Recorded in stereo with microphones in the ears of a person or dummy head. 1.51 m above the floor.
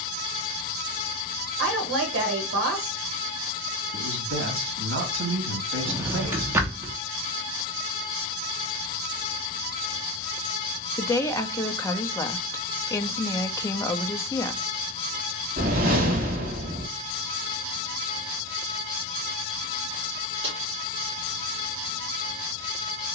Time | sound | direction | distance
1.6 | a woman speaking | 75° right (ahead or behind) | 1.4 m
3.9 | a man speaking | 80° right | 2.5 m
5.8 | a drawer | 15° right (ahead or behind) | 0.7 m
11.0 | a woman speaking | 15° left (ahead or behind) | 0.5 m
15.6 | a whoosh | 45° right (ahead or behind) | 2.0 m
20.4 | a snare drum | 35° right (ahead or behind) | 2 m